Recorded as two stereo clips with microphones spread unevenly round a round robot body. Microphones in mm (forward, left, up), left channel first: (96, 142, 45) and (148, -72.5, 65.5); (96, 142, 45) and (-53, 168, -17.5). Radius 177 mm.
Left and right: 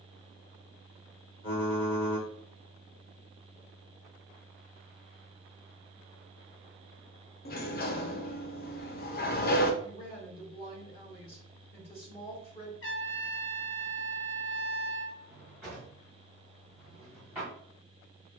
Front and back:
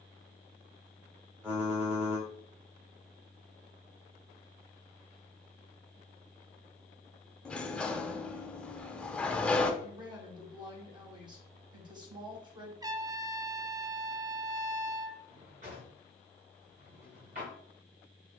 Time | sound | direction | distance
1.4 | typing on a keyboard | 145° left | 1.5 m
7.5 | a sliding door | 95° left | 0.8 m
9.8 | a woman speaking | 155° left | 1.5 m
12.8 | a trumpet | 120° left | 0.8 m
15.3 | a drawer | 165° right | 1.8 m